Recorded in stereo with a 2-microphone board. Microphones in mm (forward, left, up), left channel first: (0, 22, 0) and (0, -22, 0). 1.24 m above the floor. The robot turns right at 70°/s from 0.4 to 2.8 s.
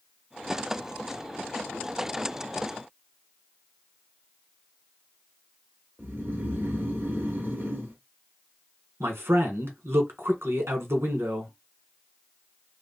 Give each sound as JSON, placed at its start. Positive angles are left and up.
{"t": 6.0, "sound": "snoring", "side_deg": -45, "distance_m": 1.3}
{"t": 9.0, "sound": "a man speaking", "side_deg": -70, "distance_m": 1.3}